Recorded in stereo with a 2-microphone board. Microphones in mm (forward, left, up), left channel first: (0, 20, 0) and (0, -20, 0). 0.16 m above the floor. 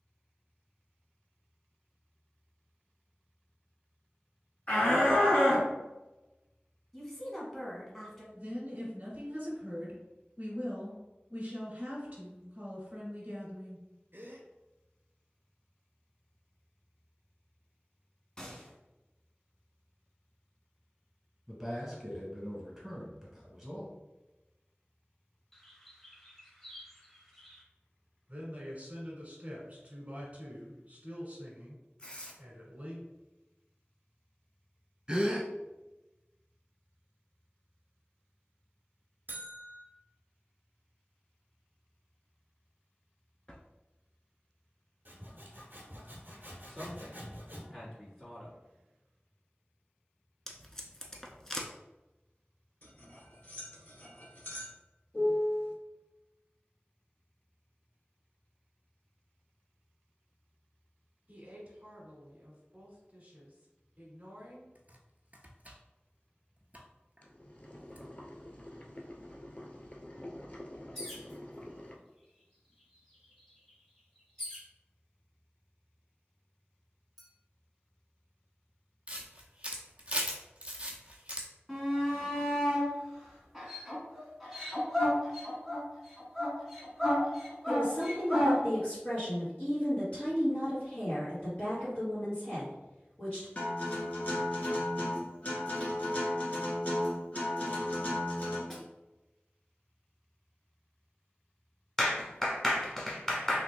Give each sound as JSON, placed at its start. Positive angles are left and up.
{"t": 4.7, "sound": "a shout", "side_deg": 40, "distance_m": 1.6}
{"t": 6.9, "sound": "a woman speaking", "side_deg": 5, "distance_m": 1.1}
{"t": 8.3, "sound": "a woman speaking", "side_deg": -25, "distance_m": 1.4}
{"t": 14.1, "sound": "a gasp", "side_deg": -60, "distance_m": 0.7}
{"t": 18.4, "sound": "a gunshot", "side_deg": 20, "distance_m": 0.7}
{"t": 21.5, "sound": "a man speaking", "side_deg": 0, "distance_m": 1.1}
{"t": 25.5, "sound": "a bird", "side_deg": 10, "distance_m": 0.7}
{"t": 28.3, "sound": "a man speaking", "side_deg": -35, "distance_m": 1.3}
{"t": 32.0, "sound": "tearing paper", "side_deg": 25, "distance_m": 0.6}
{"t": 35.1, "sound": "a gasp", "side_deg": -25, "distance_m": 0.7}
{"t": 39.3, "sound": "a buzzer", "side_deg": -50, "distance_m": 0.8}
{"t": 43.5, "sound": "a drawer", "side_deg": 25, "distance_m": 0.7}
{"t": 45.0, "sound": "sawing", "side_deg": -45, "distance_m": 1.0}
{"t": 46.7, "sound": "a man speaking", "side_deg": 10, "distance_m": 1.9}
{"t": 50.5, "sound": "tape being pulled", "side_deg": 15, "distance_m": 0.5}
{"t": 52.8, "sound": "cutlery clinking", "side_deg": 55, "distance_m": 1.3}
{"t": 55.1, "sound": "a piano", "side_deg": 35, "distance_m": 1.8}
{"t": 61.3, "sound": "a woman speaking", "side_deg": -30, "distance_m": 1.3}
{"t": 64.8, "sound": "chopping", "side_deg": -40, "distance_m": 0.6}
{"t": 67.2, "sound": "boiling", "side_deg": 35, "distance_m": 0.6}
{"t": 71.0, "sound": "a bird", "side_deg": 5, "distance_m": 1.9}
{"t": 77.2, "sound": "a clink", "side_deg": 0, "distance_m": 0.9}
{"t": 79.1, "sound": "a camera shutter", "side_deg": -25, "distance_m": 0.8}
{"t": 81.7, "sound": "a shout", "side_deg": 0, "distance_m": 1.2}
{"t": 87.7, "sound": "a woman speaking", "side_deg": 35, "distance_m": 1.9}
{"t": 93.5, "sound": "a guitar", "side_deg": 40, "distance_m": 1.3}
{"t": 98.7, "sound": "a snare drum", "side_deg": 10, "distance_m": 0.8}
{"t": 102.0, "sound": "a clap", "side_deg": 10, "distance_m": 0.9}